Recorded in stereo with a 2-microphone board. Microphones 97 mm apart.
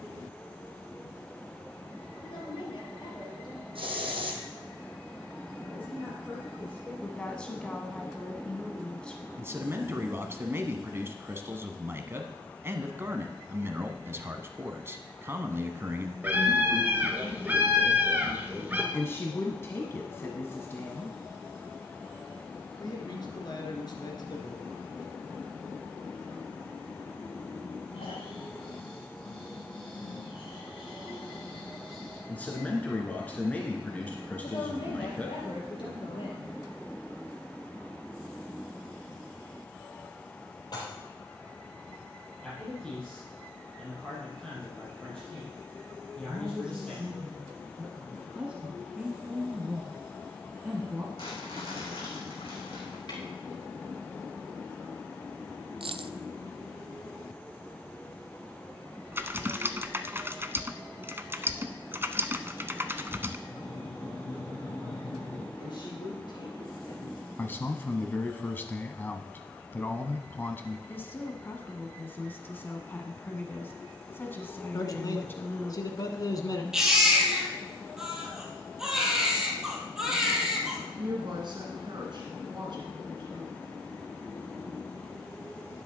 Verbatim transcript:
In sedimentary rocks, there may be produced crystals of mica and of garnet, a mineral as hard as quartz, commonly occurring in... And she wouldn't take it, said Missus Dale. They had reached the ladder which led to the room. In sedimentary rocks, there may be produced crystals of mica. After the peace and the pardon of Conde by the French king, the armies were disbanded. I saw from the very first day out that all that Ponty is still a profitable business to sell patent purgatives, such as cider. Don't you leave it, John. We'll see that both of those minutes. Nearby Saint Parish, watching.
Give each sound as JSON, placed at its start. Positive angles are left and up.
{"t": 2.2, "sound": "a woman speaking", "side_deg": 60, "distance_m": 4.5}
{"t": 3.8, "sound": "a hiss", "side_deg": -65, "distance_m": 2.5}
{"t": 5.6, "sound": "a woman speaking", "side_deg": 20, "distance_m": 5.5}
{"t": 7.0, "sound": "a woman speaking", "side_deg": 10, "distance_m": 1.0}
{"t": 9.4, "sound": "a man speaking", "side_deg": -25, "distance_m": 1.1}
{"t": 16.2, "sound": "a scream", "side_deg": -20, "distance_m": 2.5}
{"t": 18.9, "sound": "a woman speaking", "side_deg": 25, "distance_m": 1.2}
{"t": 22.8, "sound": "a man speaking", "side_deg": 45, "distance_m": 2.5}
{"t": 27.9, "sound": "snoring", "side_deg": 80, "distance_m": 6.0}
{"t": 32.3, "sound": "a man speaking", "side_deg": 15, "distance_m": 2.5}
{"t": 34.4, "sound": "a woman speaking", "side_deg": 60, "distance_m": 4.5}
{"t": 40.7, "sound": "dishes clattering", "side_deg": 45, "distance_m": 3.5}
{"t": 42.4, "sound": "a man speaking", "side_deg": 10, "distance_m": 5.0}
{"t": 46.3, "sound": "a woman speaking", "side_deg": -10, "distance_m": 1.5}
{"t": 51.2, "sound": "crumpling", "side_deg": 75, "distance_m": 7.0}
{"t": 53.1, "sound": "a snare drum", "side_deg": 50, "distance_m": 4.0}
{"t": 55.8, "sound": "a dropped coin", "side_deg": -75, "distance_m": 0.5}
{"t": 59.1, "sound": "typing on a keyboard", "side_deg": -25, "distance_m": 0.7}
{"t": 63.5, "sound": "breathing", "side_deg": 45, "distance_m": 4.0}
{"t": 65.6, "sound": "a woman speaking", "side_deg": 55, "distance_m": 6.0}
{"t": 67.4, "sound": "a man speaking", "side_deg": 20, "distance_m": 1.0}
{"t": 70.9, "sound": "a woman speaking", "side_deg": 20, "distance_m": 1.5}
{"t": 74.7, "sound": "a man speaking", "side_deg": 40, "distance_m": 1.5}
{"t": 76.7, "sound": "a baby crying", "side_deg": -5, "distance_m": 2.0}
{"t": 81.0, "sound": "a woman speaking", "side_deg": -50, "distance_m": 2.5}